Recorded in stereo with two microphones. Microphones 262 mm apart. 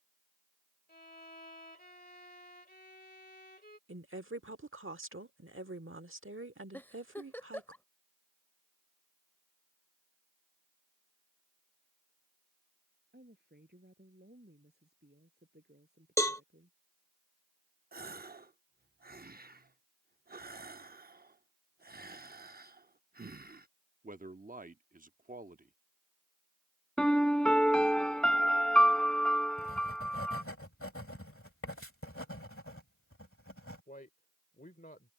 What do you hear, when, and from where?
0.9 s a violin: 35° left (ahead or behind)
3.9 s a woman speaking: 50° right (ahead or behind)
6.7 s a giggle: 10° left (ahead or behind)
13.1 s a woman speaking: 40° right (ahead or behind)
16.2 s a cowbell: 10° left (ahead or behind)
17.9 s a gasp: 35° right (ahead or behind)
24.0 s a man speaking: 30° right (ahead or behind)
27.0 s a piano: 5° left (ahead or behind)
29.6 s writing: 55° left (ahead or behind)
33.9 s a man speaking: 35° left (ahead or behind)